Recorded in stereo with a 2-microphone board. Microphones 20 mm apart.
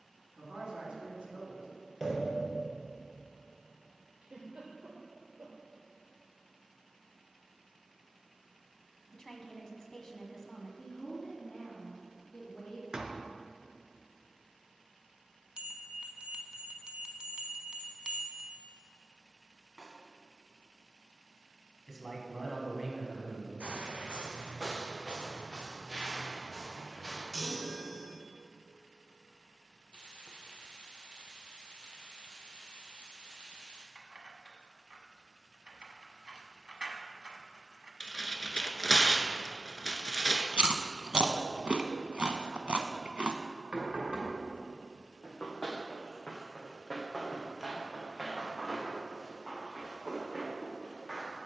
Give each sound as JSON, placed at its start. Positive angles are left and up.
{"t": 0.4, "sound": "a man speaking", "side_deg": -40, "distance_m": 2.5}
{"t": 2.0, "sound": "a pop", "side_deg": -20, "distance_m": 2.5}
{"t": 4.2, "sound": "a giggle", "side_deg": -75, "distance_m": 2.0}
{"t": 9.1, "sound": "a woman speaking", "side_deg": 25, "distance_m": 1.2}
{"t": 10.8, "sound": "a woman speaking", "side_deg": 55, "distance_m": 2.5}
{"t": 12.9, "sound": "a thud", "side_deg": -30, "distance_m": 0.9}
{"t": 15.6, "sound": "a bell", "side_deg": -50, "distance_m": 1.0}
{"t": 19.8, "sound": "a snare drum", "side_deg": 10, "distance_m": 2.0}
{"t": 21.9, "sound": "a man speaking", "side_deg": 25, "distance_m": 1.4}
{"t": 23.6, "sound": "footsteps", "side_deg": -75, "distance_m": 0.7}
{"t": 27.3, "sound": "a chime", "side_deg": 20, "distance_m": 2.0}
{"t": 29.9, "sound": "frying", "side_deg": 80, "distance_m": 1.3}
{"t": 34.0, "sound": "keys jangling", "side_deg": -45, "distance_m": 1.0}
{"t": 38.0, "sound": "tearing paper", "side_deg": 40, "distance_m": 0.7}
{"t": 40.5, "sound": "chewing", "side_deg": -60, "distance_m": 0.6}
{"t": 43.7, "sound": "knocking", "side_deg": -55, "distance_m": 2.0}
{"t": 45.2, "sound": "running footsteps", "side_deg": 85, "distance_m": 1.5}